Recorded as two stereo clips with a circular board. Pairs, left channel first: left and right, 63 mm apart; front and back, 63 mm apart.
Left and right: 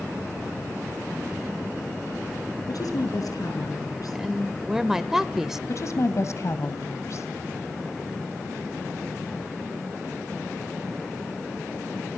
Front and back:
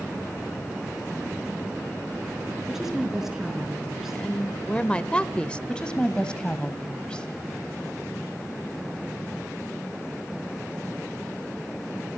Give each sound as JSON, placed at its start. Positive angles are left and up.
{"t": 2.7, "sound": "a woman speaking", "azimuth_deg": 95, "distance_m": 4.5}
{"t": 4.1, "sound": "a woman speaking", "azimuth_deg": -20, "distance_m": 0.8}
{"t": 5.7, "sound": "a woman speaking", "azimuth_deg": 75, "distance_m": 1.7}